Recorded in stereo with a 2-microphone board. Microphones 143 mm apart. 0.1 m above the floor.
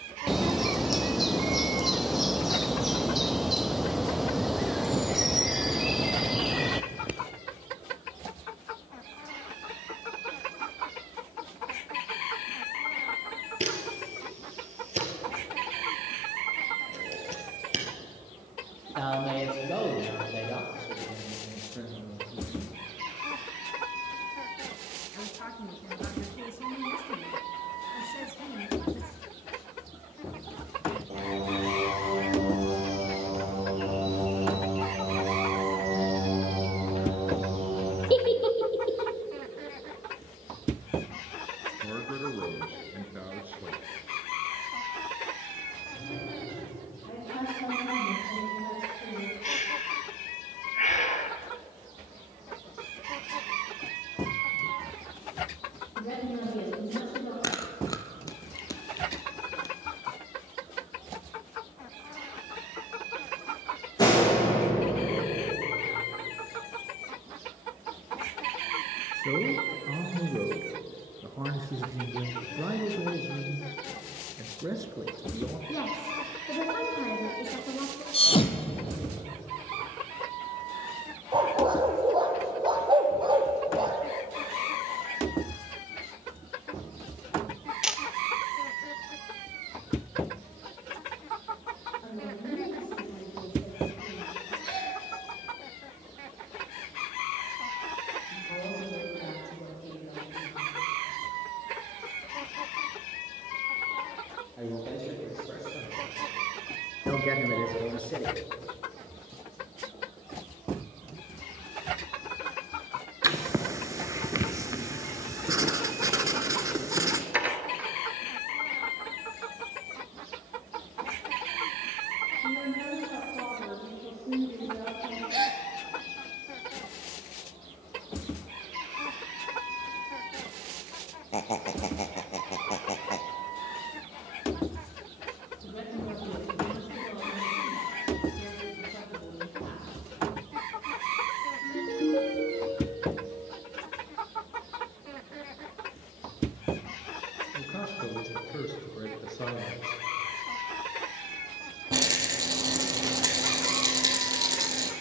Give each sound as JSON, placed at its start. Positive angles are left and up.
{"t": 0.3, "sound": "a bird", "side_deg": 0, "distance_m": 0.5}
{"t": 6.9, "sound": "scissors", "side_deg": -10, "distance_m": 0.6}
{"t": 13.6, "sound": "a camera shutter", "side_deg": -50, "distance_m": 2.0}
{"t": 18.9, "sound": "a man speaking", "side_deg": -5, "distance_m": 3.0}
{"t": 25.1, "sound": "a woman speaking", "side_deg": 15, "distance_m": 1.5}
{"t": 31.1, "sound": "a bird", "side_deg": -50, "distance_m": 3.5}
{"t": 38.1, "sound": "a giggle", "side_deg": 35, "distance_m": 1.3}
{"t": 41.8, "sound": "a man speaking", "side_deg": -10, "distance_m": 1.1}
{"t": 45.7, "sound": "a drawer", "side_deg": 30, "distance_m": 5.5}
{"t": 47.0, "sound": "a woman speaking", "side_deg": 75, "distance_m": 6.0}
{"t": 49.4, "sound": "breathing", "side_deg": 60, "distance_m": 0.9}
{"t": 56.0, "sound": "a woman speaking", "side_deg": 70, "distance_m": 4.5}
{"t": 57.4, "sound": "chewing", "side_deg": 25, "distance_m": 0.8}
{"t": 64.0, "sound": "a door slam", "side_deg": 30, "distance_m": 5.5}
{"t": 69.2, "sound": "a man speaking", "side_deg": -25, "distance_m": 1.3}
{"t": 75.7, "sound": "a woman speaking", "side_deg": 25, "distance_m": 1.5}
{"t": 78.1, "sound": "a thud", "side_deg": 40, "distance_m": 1.0}
{"t": 81.3, "sound": "a dog barking", "side_deg": -35, "distance_m": 1.7}
{"t": 87.8, "sound": "a camera shutter", "side_deg": -5, "distance_m": 0.8}
{"t": 92.0, "sound": "a woman speaking", "side_deg": 30, "distance_m": 5.0}
{"t": 94.6, "sound": "a gasp", "side_deg": 35, "distance_m": 5.0}
{"t": 98.3, "sound": "a woman speaking", "side_deg": 55, "distance_m": 6.0}
{"t": 104.6, "sound": "a man speaking", "side_deg": 5, "distance_m": 3.5}
{"t": 107.0, "sound": "a man speaking", "side_deg": 10, "distance_m": 1.4}
{"t": 113.2, "sound": "writing", "side_deg": -20, "distance_m": 0.9}
{"t": 117.3, "sound": "dishes clattering", "side_deg": -10, "distance_m": 1.1}
{"t": 122.4, "sound": "a woman speaking", "side_deg": -20, "distance_m": 3.0}
{"t": 125.3, "sound": "a gasp", "side_deg": -35, "distance_m": 1.1}
{"t": 131.3, "sound": "a squeak", "side_deg": 45, "distance_m": 0.8}
{"t": 135.6, "sound": "a woman speaking", "side_deg": 45, "distance_m": 4.0}
{"t": 141.6, "sound": "a ringtone", "side_deg": 65, "distance_m": 3.5}
{"t": 147.5, "sound": "a man speaking", "side_deg": 25, "distance_m": 1.7}
{"t": 151.9, "sound": "a rattle", "side_deg": -25, "distance_m": 1.3}